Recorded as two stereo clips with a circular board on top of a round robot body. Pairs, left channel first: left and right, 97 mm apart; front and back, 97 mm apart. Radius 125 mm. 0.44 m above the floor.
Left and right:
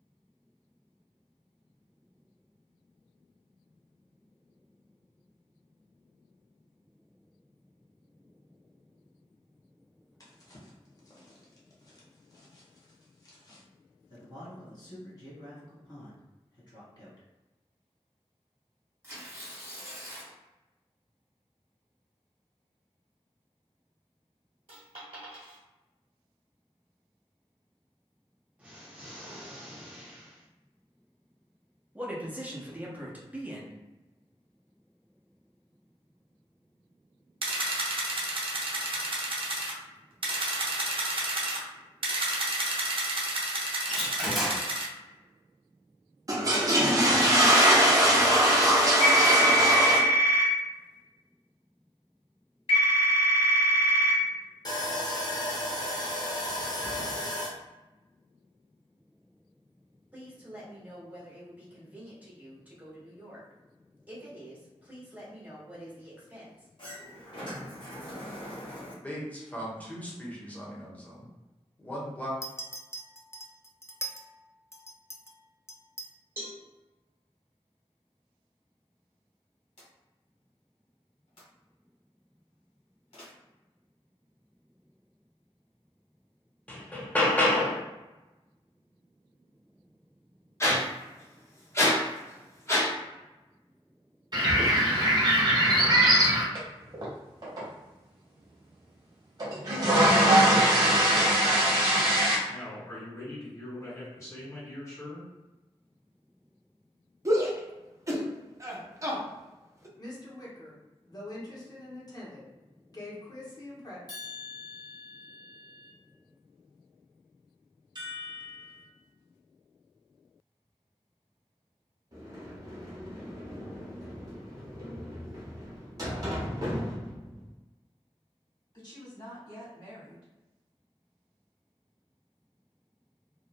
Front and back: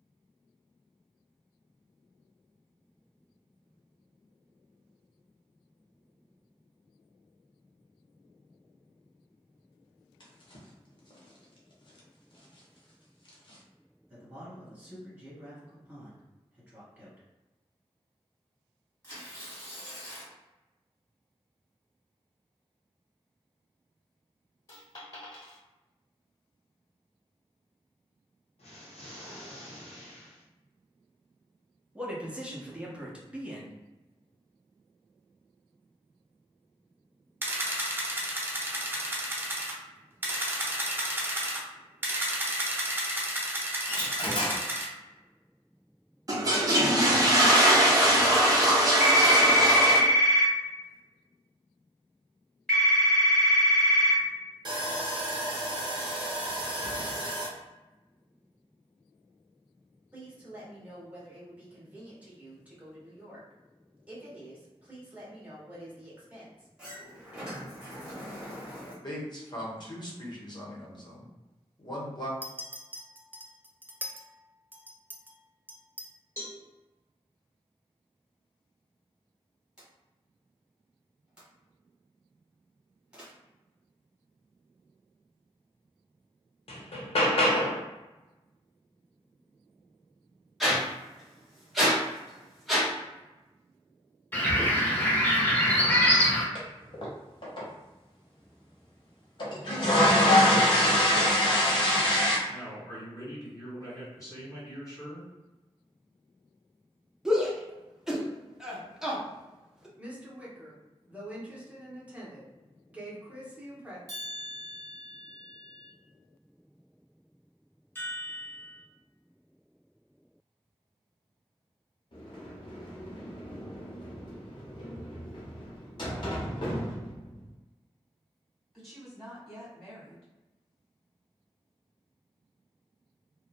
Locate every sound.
10.2 s a drawer: 40° left, 0.6 m
14.1 s a man speaking: 105° left, 2.0 m
19.0 s tearing paper: 45° right, 1.6 m
24.7 s a dropped coin: 55° right, 1.0 m
28.6 s an explosion: 10° right, 0.6 m
31.9 s a man speaking: 125° right, 0.8 m
37.4 s a camera shutter: 115° right, 0.6 m
43.9 s a door slam: straight ahead, 1.1 m
46.3 s a toilet flushing: 135° right, 0.7 m
49.0 s a phone ringing: 80° left, 1.3 m
54.6 s sawing: 135° left, 0.7 m
56.5 s a cupboard door: 90° left, 1.9 m
60.1 s a woman speaking: 130° right, 1.4 m
66.8 s a sliding door: 100° left, 1.4 m
69.0 s a man speaking: 20° left, 1.0 m
72.4 s a clink: 125° left, 0.5 m
76.4 s a cowbell: 40° right, 1.3 m
79.8 s a drawer: 100° left, 1.5 m
86.7 s hammering: 15° left, 0.5 m
90.6 s a whoosh: 95° left, 1.2 m
94.3 s a bird: 65° right, 0.9 m
96.5 s a toilet flushing: 40° right, 0.6 m
102.5 s a man speaking: 40° left, 1.8 m
107.2 s a shout: 100° right, 0.9 m
110.0 s a woman speaking: 110° left, 1.0 m
114.1 s a bell: 130° left, 1.0 m
118.0 s a chime: 65° right, 0.8 m
122.1 s a sliding door: 40° right, 0.8 m
128.7 s a woman speaking: 95° left, 1.9 m